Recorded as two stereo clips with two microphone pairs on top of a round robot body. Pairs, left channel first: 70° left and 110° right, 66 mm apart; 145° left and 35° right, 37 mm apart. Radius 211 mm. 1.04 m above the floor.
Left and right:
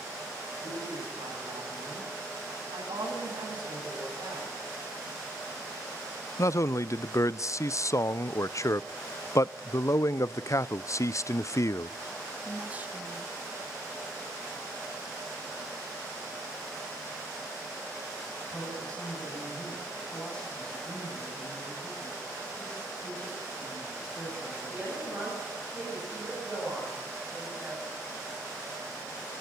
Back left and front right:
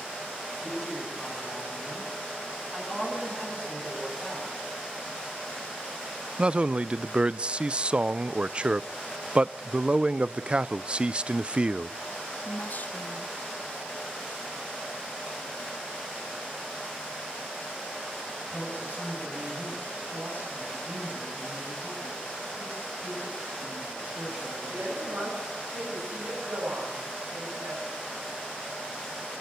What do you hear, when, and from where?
0.6 s a woman speaking: 110° right, 8.5 m
6.4 s a man speaking: 30° left, 0.5 m
12.4 s a woman speaking: 175° right, 1.5 m
18.5 s a man speaking: straight ahead, 9 m
24.6 s a woman speaking: 40° right, 10 m